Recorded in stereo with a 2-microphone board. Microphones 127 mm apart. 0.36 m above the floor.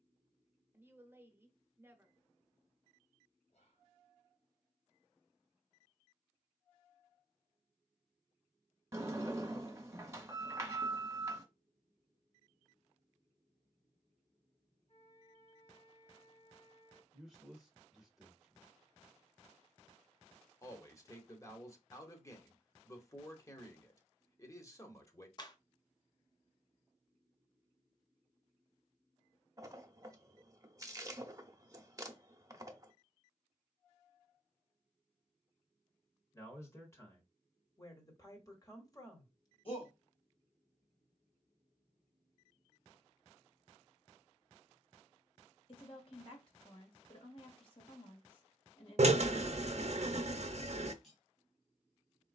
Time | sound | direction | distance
0.7 | a woman speaking | 15° right (ahead or behind) | 0.8 m
3.5 | whispering | 60° left (ahead or behind) | 2.5 m
8.9 | a sliding door | 25° right (ahead or behind) | 1.1 m
14.9 | a flute | 60° left (ahead or behind) | 3 m
17.1 | a man speaking | centre (ahead or behind) | 1.2 m
20.6 | a man speaking | 25° left (ahead or behind) | 0.9 m
25.4 | a clap | 35° left (ahead or behind) | 0.7 m
29.6 | a splash | 25° right (ahead or behind) | 0.8 m
36.3 | a man speaking | 25° left (ahead or behind) | 1.0 m
37.8 | a woman speaking | 30° left (ahead or behind) | 1.6 m
39.6 | a shout | 45° left (ahead or behind) | 2.0 m
45.7 | a woman speaking | 45° left (ahead or behind) | 1.6 m
49.0 | a drill | 60° right (ahead or behind) | 0.6 m
51.0 | cutlery clinking | centre (ahead or behind) | 1.5 m